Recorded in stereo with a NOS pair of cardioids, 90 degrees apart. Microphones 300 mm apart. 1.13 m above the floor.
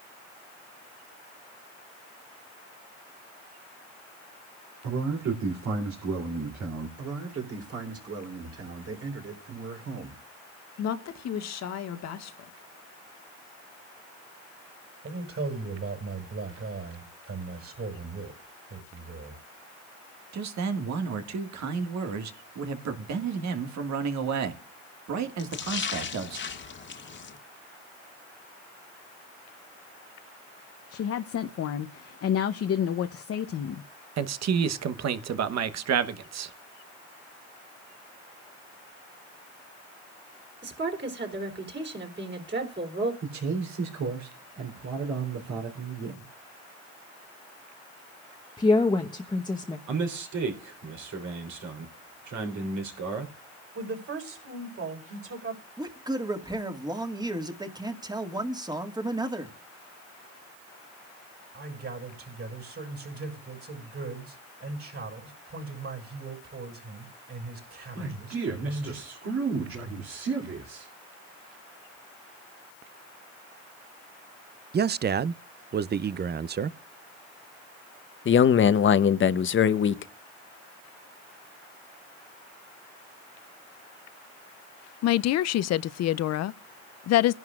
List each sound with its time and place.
4.8 s a man speaking: 70° right, 3 m
7.0 s a man speaking: 50° right, 3.5 m
10.8 s a woman speaking: 65° left, 1.7 m
15.0 s a man speaking: 50° right, 6 m
20.3 s a man speaking: 65° right, 1.8 m
25.4 s a splash: 40° left, 1.5 m
30.9 s a woman speaking: 50° left, 0.8 m
34.2 s a man speaking: 60° right, 1.1 m
40.6 s a woman speaking: 35° right, 3.5 m
43.2 s a man speaking: 65° right, 3.5 m
48.6 s a woman speaking: 15° left, 1.1 m
49.9 s a man speaking: 70° right, 3.5 m
53.8 s a woman speaking: 45° right, 4.5 m
55.8 s a man speaking: 15° right, 1.9 m
61.5 s a man speaking: 50° right, 6 m
68.0 s a man speaking: 45° right, 2.5 m
74.7 s a man speaking: 35° right, 0.5 m
78.2 s a man speaking: 40° left, 0.9 m
85.0 s a woman speaking: 65° left, 0.5 m